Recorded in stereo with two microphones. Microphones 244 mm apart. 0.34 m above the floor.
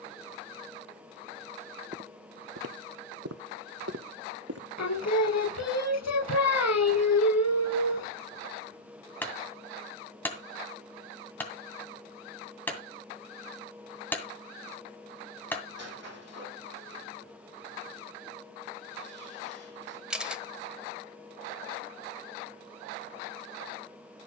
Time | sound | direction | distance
1.9 | footsteps | 30° right (ahead or behind) | 0.6 m
4.8 | singing | 80° left | 0.8 m
9.2 | a clunk | 5° left (ahead or behind) | 2 m
15.7 | a squeak | 45° right (ahead or behind) | 8 m
20.1 | a camera shutter | 5° right (ahead or behind) | 1.2 m